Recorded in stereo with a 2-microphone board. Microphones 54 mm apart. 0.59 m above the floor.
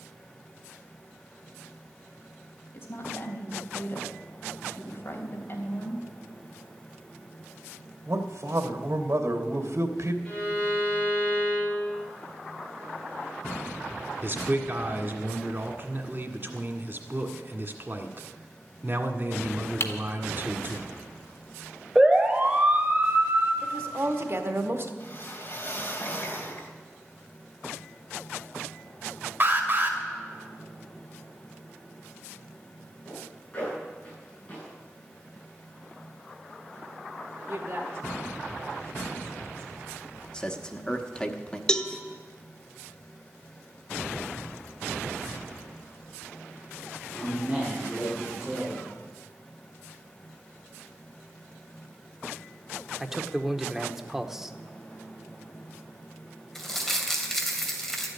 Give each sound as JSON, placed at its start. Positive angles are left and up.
{"t": 2.7, "sound": "a woman speaking", "side_deg": 50, "distance_m": 4.0}
{"t": 8.1, "sound": "a man speaking", "side_deg": -70, "distance_m": 2.0}
{"t": 10.2, "sound": "a violin", "side_deg": 25, "distance_m": 7.0}
{"t": 14.2, "sound": "a man speaking", "side_deg": -45, "distance_m": 1.7}
{"t": 19.8, "sound": "typing on a keyboard", "side_deg": 60, "distance_m": 1.7}
{"t": 21.9, "sound": "a siren", "side_deg": -10, "distance_m": 3.0}
{"t": 23.6, "sound": "a woman speaking", "side_deg": -55, "distance_m": 1.5}
{"t": 25.0, "sound": "a whoosh", "side_deg": 50, "distance_m": 2.5}
{"t": 29.4, "sound": "an alarm", "side_deg": -40, "distance_m": 2.5}
{"t": 33.0, "sound": "a zipper", "side_deg": 25, "distance_m": 8.5}
{"t": 37.5, "sound": "a woman speaking", "side_deg": -45, "distance_m": 2.0}
{"t": 40.3, "sound": "a man speaking", "side_deg": 15, "distance_m": 1.2}
{"t": 41.7, "sound": "a cowbell", "side_deg": 15, "distance_m": 1.1}
{"t": 47.1, "sound": "a man speaking", "side_deg": -15, "distance_m": 7.5}
{"t": 53.0, "sound": "a man speaking", "side_deg": -10, "distance_m": 1.1}
{"t": 56.5, "sound": "crumpling", "side_deg": 5, "distance_m": 2.5}